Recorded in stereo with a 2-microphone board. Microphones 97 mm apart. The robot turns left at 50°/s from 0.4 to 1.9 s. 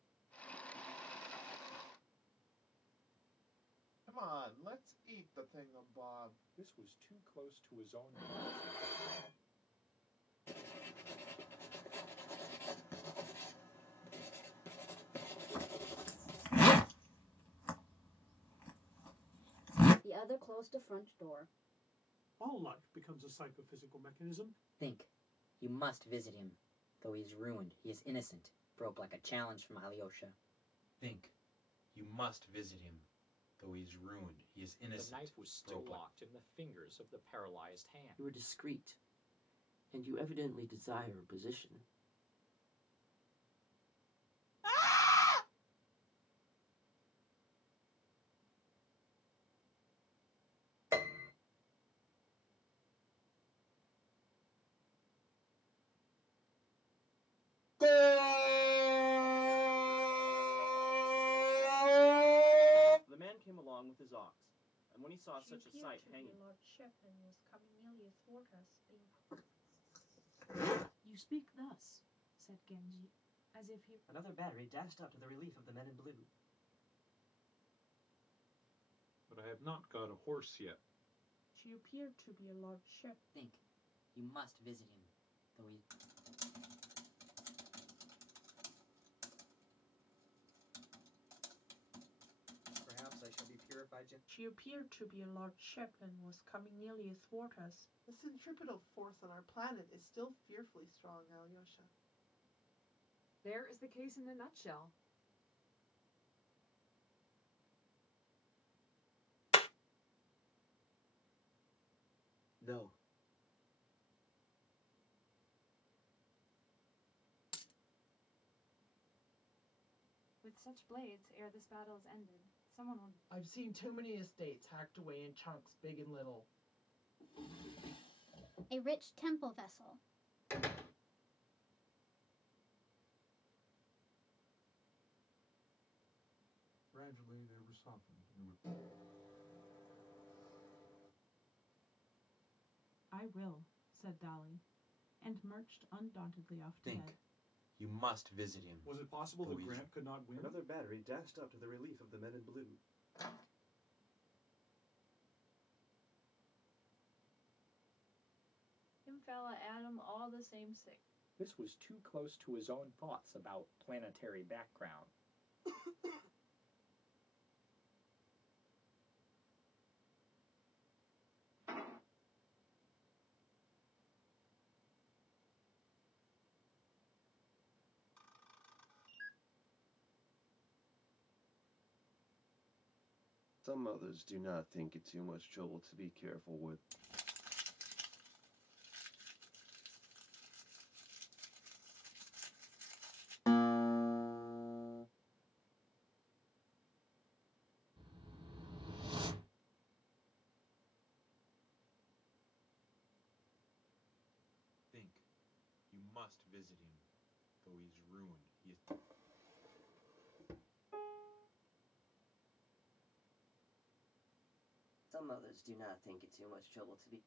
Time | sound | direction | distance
4.1 | a woman speaking | 35° right (ahead or behind) | 0.8 m
6.6 | a man speaking | 10° left (ahead or behind) | 1.1 m
8.1 | dishes clattering | 25° left (ahead or behind) | 0.6 m
10.5 | writing | 25° left (ahead or behind) | 0.6 m
15.6 | a zipper | 15° left (ahead or behind) | 1.3 m
20.0 | a woman speaking | 25° left (ahead or behind) | 1.3 m
22.4 | a man speaking | 25° right (ahead or behind) | 0.8 m
24.8 | a man speaking | 30° left (ahead or behind) | 0.8 m
31.0 | a man speaking | 40° left (ahead or behind) | 1.6 m
35.0 | a man speaking | 10° right (ahead or behind) | 0.7 m
38.2 | a man speaking | 20° right (ahead or behind) | 0.8 m
44.6 | a scream | 35° left (ahead or behind) | 0.7 m
50.9 | a piano | 30° right (ahead or behind) | 0.7 m
57.8 | a shout | 10° left (ahead or behind) | 1.1 m
63.1 | a man speaking | 20° left (ahead or behind) | 0.8 m
65.4 | a woman speaking | 10° left (ahead or behind) | 1.6 m
69.3 | a zipper | 25° left (ahead or behind) | 0.9 m
71.0 | a woman speaking | 5° left (ahead or behind) | 1.5 m
74.1 | a man speaking | 45° left (ahead or behind) | 1.7 m
79.3 | a man speaking | 25° right (ahead or behind) | 0.6 m
81.5 | a woman speaking | 30° left (ahead or behind) | 0.8 m
83.3 | a man speaking | 30° left (ahead or behind) | 1.5 m
85.9 | typing on a keyboard | 30° right (ahead or behind) | 1.1 m
92.9 | a man speaking | 5° left (ahead or behind) | 1.2 m
94.3 | a woman speaking | centre (ahead or behind) | 1.1 m
98.1 | a woman speaking | 60° left (ahead or behind) | 1.2 m
103.4 | a woman speaking | 10° left (ahead or behind) | 1.1 m
109.5 | hammering | 80° left | 0.6 m
112.6 | a man speaking | 25° left (ahead or behind) | 1.1 m
117.5 | a dropped coin | 65° left (ahead or behind) | 0.6 m
120.4 | a woman speaking | 10° left (ahead or behind) | 1.2 m
123.3 | a woman speaking | 60° left (ahead or behind) | 1.4 m
127.2 | a drawer | 65° left (ahead or behind) | 0.9 m
128.7 | a woman speaking | 5° left (ahead or behind) | 0.6 m
130.5 | a door slam | 25° left (ahead or behind) | 0.9 m
136.9 | a man speaking | 50° left (ahead or behind) | 1.6 m
138.6 | a microwave | 25° left (ahead or behind) | 1.2 m
143.1 | a woman speaking | 15° left (ahead or behind) | 1.5 m
146.8 | a man speaking | 45° right (ahead or behind) | 0.8 m
148.8 | a man speaking | 30° left (ahead or behind) | 1.5 m
150.4 | a man speaking | 35° right (ahead or behind) | 0.9 m
153.2 | a microwave | 35° left (ahead or behind) | 0.5 m
159.1 | a woman speaking | 25° left (ahead or behind) | 1.1 m
161.4 | a man speaking | 15° right (ahead or behind) | 0.6 m
165.7 | a cough | 45° right (ahead or behind) | 1.0 m
171.7 | an explosion | 25° right (ahead or behind) | 1.3 m
178.2 | a camera shutter | 15° left (ahead or behind) | 0.8 m
183.6 | a man speaking | 10° right (ahead or behind) | 0.6 m
186.9 | crumpling | 20° right (ahead or behind) | 0.7 m
193.5 | a guitar | 30° left (ahead or behind) | 0.6 m
198.0 | a whoosh | 60° right (ahead or behind) | 0.7 m
204.9 | a man speaking | centre (ahead or behind) | 1.2 m
208.9 | a drawer | 30° right (ahead or behind) | 0.5 m
210.9 | a piano | 5° left (ahead or behind) | 1.5 m
215.1 | a man speaking | 35° left (ahead or behind) | 1.5 m